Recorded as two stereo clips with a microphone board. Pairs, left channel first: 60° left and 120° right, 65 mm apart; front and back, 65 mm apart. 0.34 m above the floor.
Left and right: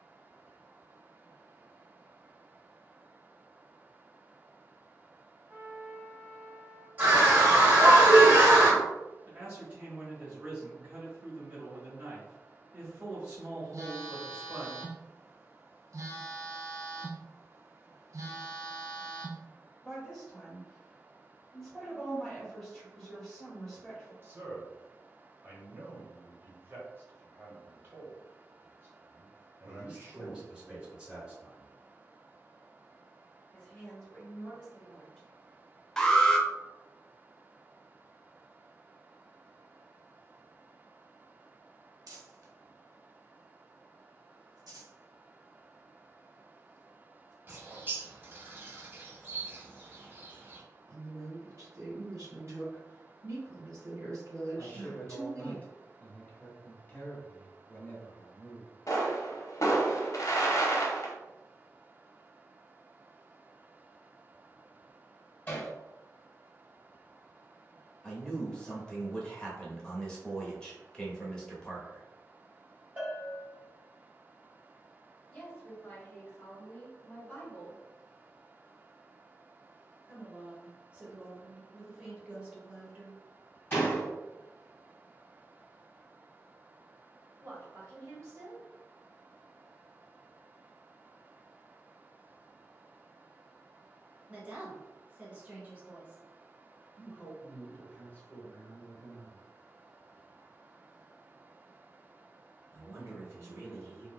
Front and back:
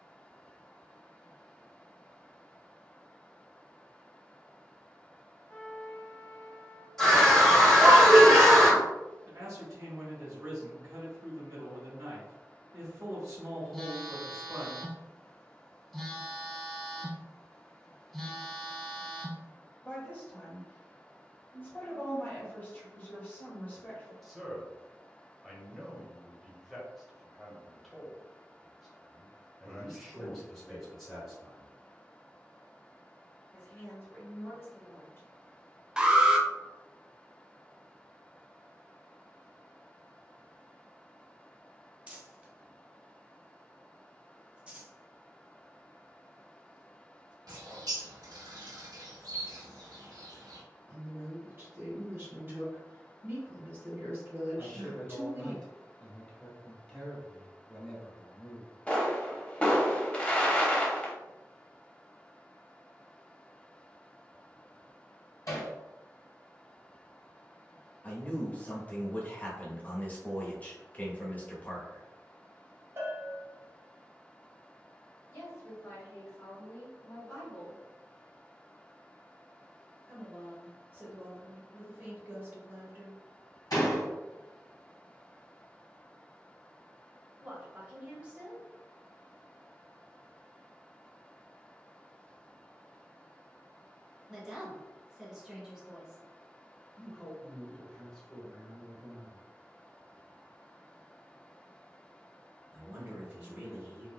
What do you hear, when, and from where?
5.5 s a trumpet: 75° right, 1.1 m
7.0 s a scream: 80° right, 1.2 m
9.3 s a man speaking: straight behind, 1.3 m
13.7 s a phone buzzing: 90° right, 1.0 m
19.8 s a woman speaking: 15° right, 1.4 m
24.2 s a man speaking: 90° right, 1.2 m
29.6 s a man speaking: 75° right, 1.5 m
33.5 s a woman speaking: 10° right, 1.7 m
36.0 s an alarm: 120° left, 0.5 m
42.1 s crumpling: 105° right, 0.8 m
47.5 s a bird: straight behind, 0.6 m
50.9 s a woman speaking: 135° right, 1.9 m
54.6 s a man speaking: 60° left, 0.9 m
58.9 s a pop: 65° left, 0.7 m
65.5 s hammering: straight ahead, 1.9 m
68.0 s a man speaking: straight ahead, 0.9 m
73.0 s a bell: 165° right, 1.7 m
75.3 s a woman speaking: 5° right, 1.6 m
80.1 s a woman speaking: 175° right, 1.2 m
83.7 s a door slam: straight ahead, 1.9 m
87.4 s a woman speaking: 115° right, 1.6 m
94.3 s a woman speaking: 110° right, 0.8 m
97.0 s a man speaking: 65° left, 1.1 m
102.7 s a man speaking: 130° right, 1.2 m